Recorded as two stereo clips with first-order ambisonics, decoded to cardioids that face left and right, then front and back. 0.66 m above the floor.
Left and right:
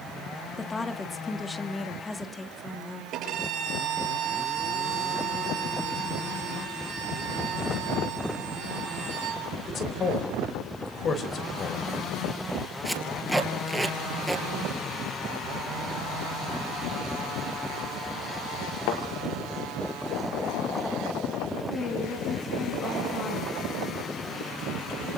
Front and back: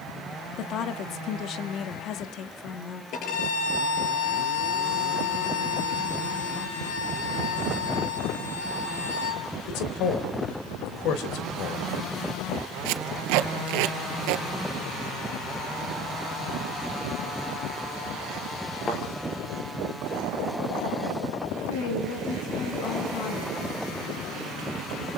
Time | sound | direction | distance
0.6 | a woman speaking | 15° left | 1.2 m
3.1 | a violin | 45° right | 5.5 m
9.7 | a man speaking | 25° left | 3 m
12.8 | tape being pulled | 175° right | 2.5 m
18.9 | a thud | 75° left | 2.5 m
21.7 | a woman speaking | 30° left | 5.5 m